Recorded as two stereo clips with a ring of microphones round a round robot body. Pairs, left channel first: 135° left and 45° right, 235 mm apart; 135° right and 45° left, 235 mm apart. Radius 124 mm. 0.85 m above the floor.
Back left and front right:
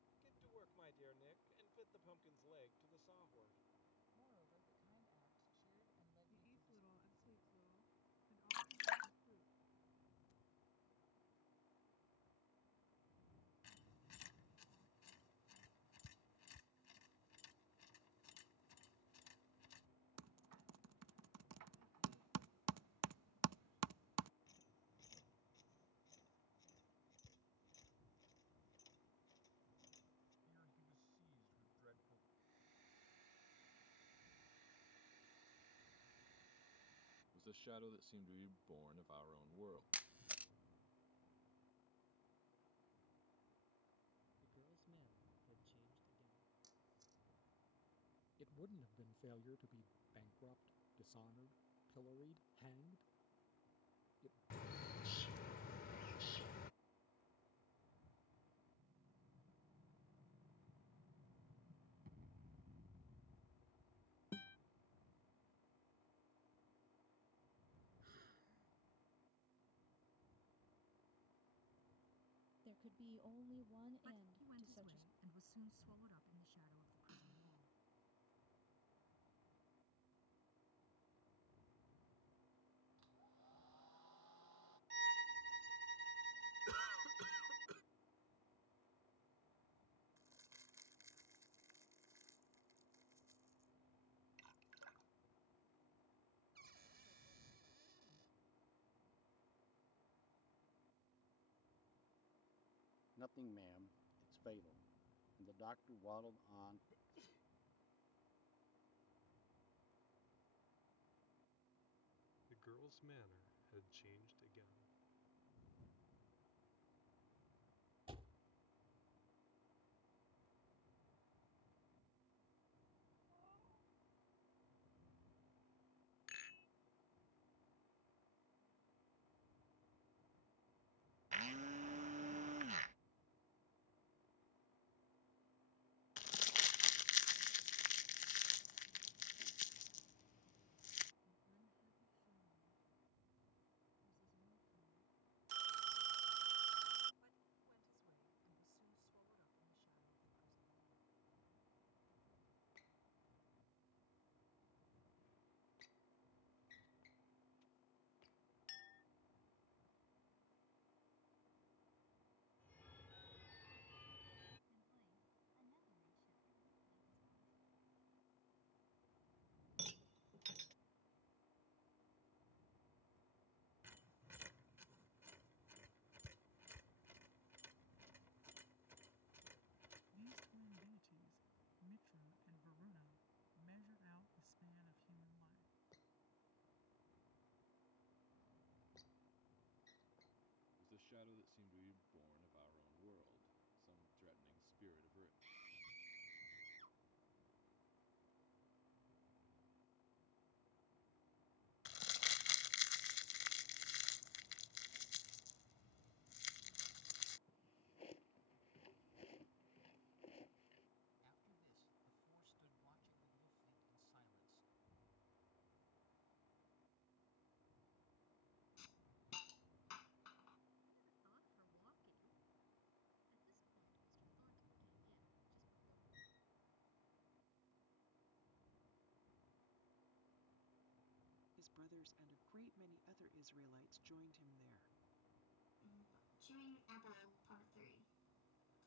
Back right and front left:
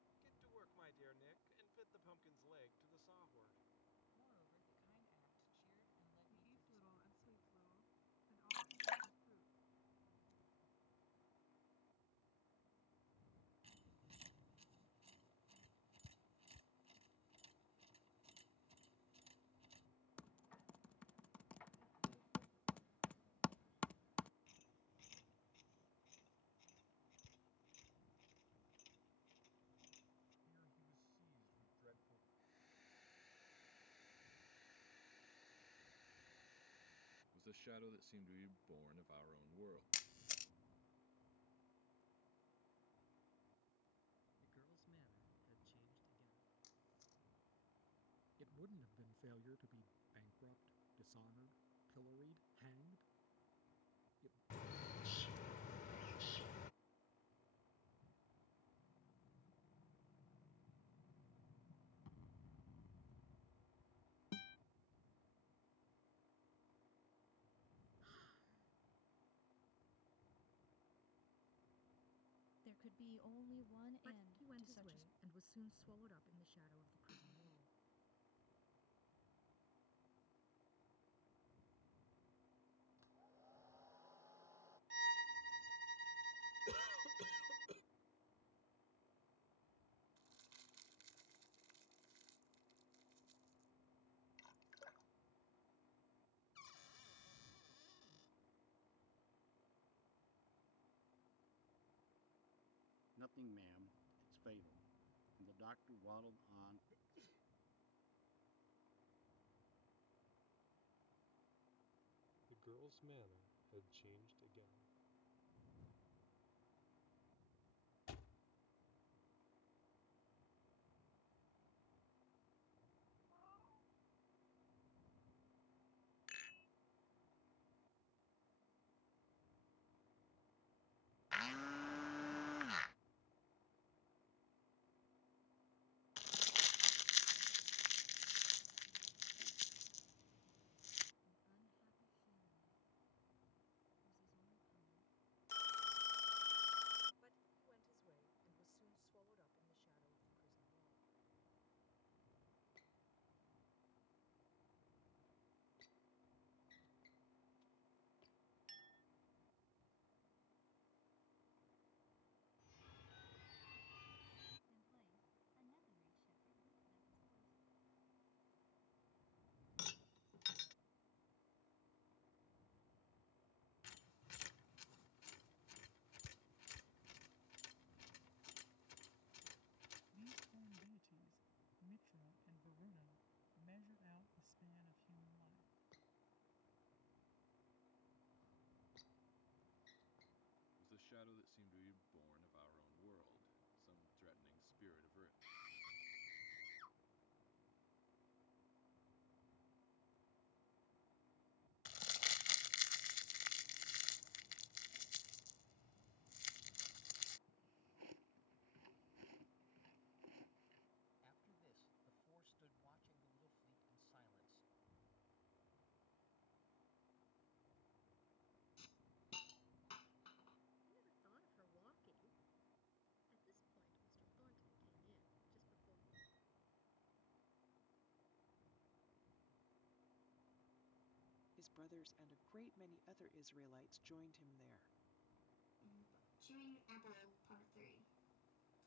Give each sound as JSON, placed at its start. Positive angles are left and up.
{"t": 0.2, "sound": "a man speaking", "azimuth_deg": -160}
{"t": 4.1, "sound": "a woman speaking", "azimuth_deg": -120}
{"t": 6.3, "sound": "a woman speaking", "azimuth_deg": -165}
{"t": 8.5, "sound": "dripping", "azimuth_deg": 160}
{"t": 13.6, "sound": "a squeak", "azimuth_deg": 110}
{"t": 20.2, "sound": "typing on a keyboard", "azimuth_deg": -50}
{"t": 24.5, "sound": "a squeak", "azimuth_deg": -150}
{"t": 30.5, "sound": "a man speaking", "azimuth_deg": -5}
{"t": 32.4, "sound": "a hair dryer", "azimuth_deg": -45}
{"t": 37.3, "sound": "a man speaking", "azimuth_deg": 15}
{"t": 39.9, "sound": "a camera shutter", "azimuth_deg": -125}
{"t": 44.4, "sound": "a man speaking", "azimuth_deg": -115}
{"t": 46.6, "sound": "a camera shutter", "azimuth_deg": -120}
{"t": 48.4, "sound": "a man speaking", "azimuth_deg": 70}
{"t": 54.5, "sound": "a bird", "azimuth_deg": 175}
{"t": 58.8, "sound": "an explosion", "azimuth_deg": -100}
{"t": 64.3, "sound": "a guitar", "azimuth_deg": -145}
{"t": 68.0, "sound": "a gasp", "azimuth_deg": 10}
{"t": 72.7, "sound": "a woman speaking", "azimuth_deg": -115}
{"t": 74.0, "sound": "a woman speaking", "azimuth_deg": -40}
{"t": 77.1, "sound": "a snare drum", "azimuth_deg": -80}
{"t": 83.0, "sound": "a hair dryer", "azimuth_deg": -35}
{"t": 84.9, "sound": "a violin", "azimuth_deg": 5}
{"t": 86.7, "sound": "a cough", "azimuth_deg": -20}
{"t": 90.2, "sound": "crumpling", "azimuth_deg": 35}
{"t": 94.4, "sound": "dripping", "azimuth_deg": -60}
{"t": 96.5, "sound": "a cupboard door", "azimuth_deg": -95}
{"t": 103.2, "sound": "a man speaking", "azimuth_deg": 65}
{"t": 106.9, "sound": "a sneeze", "azimuth_deg": 90}
{"t": 112.5, "sound": "a man speaking", "azimuth_deg": 110}
{"t": 118.1, "sound": "a door slam", "azimuth_deg": -115}
{"t": 123.3, "sound": "a cat meowing", "azimuth_deg": -110}
{"t": 126.3, "sound": "a rattle", "azimuth_deg": 175}
{"t": 131.3, "sound": "a blender", "azimuth_deg": -45}
{"t": 136.2, "sound": "crumpling", "azimuth_deg": 175}
{"t": 141.2, "sound": "a woman speaking", "azimuth_deg": -105}
{"t": 145.5, "sound": "a phone ringing", "azimuth_deg": -55}
{"t": 147.2, "sound": "a woman speaking", "azimuth_deg": -45}
{"t": 152.8, "sound": "a squeak", "azimuth_deg": 155}
{"t": 158.7, "sound": "a clink", "azimuth_deg": 105}
{"t": 162.6, "sound": "a phone ringing", "azimuth_deg": -145}
{"t": 164.7, "sound": "a woman speaking", "azimuth_deg": -40}
{"t": 169.8, "sound": "a rattle", "azimuth_deg": -110}
{"t": 173.8, "sound": "a squeak", "azimuth_deg": -125}
{"t": 180.1, "sound": "a woman speaking", "azimuth_deg": -15}
{"t": 185.9, "sound": "a squeak", "azimuth_deg": -150}
{"t": 190.8, "sound": "a man speaking", "azimuth_deg": -100}
{"t": 195.4, "sound": "a scream", "azimuth_deg": -110}
{"t": 201.8, "sound": "crumpling", "azimuth_deg": 175}
{"t": 207.5, "sound": "a drawer", "azimuth_deg": 70}
{"t": 211.2, "sound": "a man speaking", "azimuth_deg": -50}
{"t": 214.7, "sound": "an explosion", "azimuth_deg": 90}
{"t": 218.8, "sound": "a hiss", "azimuth_deg": 160}
{"t": 220.9, "sound": "a woman speaking", "azimuth_deg": -50}
{"t": 226.1, "sound": "a violin", "azimuth_deg": 80}
{"t": 231.6, "sound": "a woman speaking", "azimuth_deg": -45}
{"t": 235.8, "sound": "chewing", "azimuth_deg": 170}